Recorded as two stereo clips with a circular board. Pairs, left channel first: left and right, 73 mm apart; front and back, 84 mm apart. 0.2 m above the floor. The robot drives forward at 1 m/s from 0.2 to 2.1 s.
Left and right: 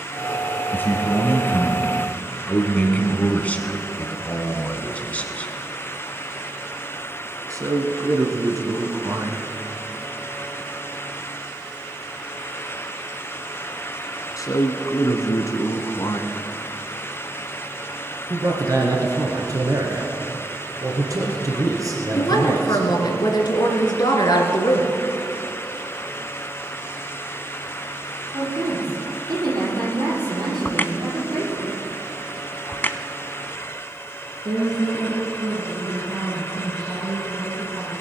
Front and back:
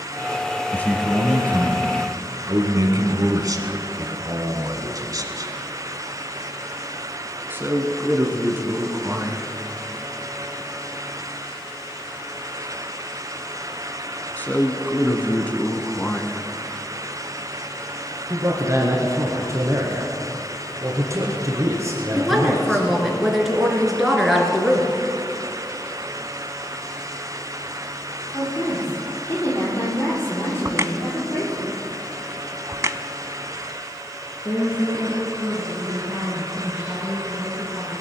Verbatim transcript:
If you could only come, I would make converse like all my businesses. So good of you to go crying. So good of you to go crying. Who brought the Diamantic Phone to America? Well, he took it to Greece. He wondered for a moment whether to order his daughter out of the room. Oh, goodness. Give me that my glass and I should be quite grateful. There is no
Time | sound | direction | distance
0.7 | a man speaking | 50° left | 1.1 m
7.5 | a man speaking | 120° right | 1.8 m
14.4 | a man speaking | 70° left | 1.6 m
18.3 | a man speaking | 130° right | 2.5 m
22.1 | a woman speaking | 95° left | 2.5 m
28.3 | a woman speaking | 60° right | 5.5 m
30.6 | a crack | 145° left | 0.5 m
34.5 | a woman speaking | 65° right | 3 m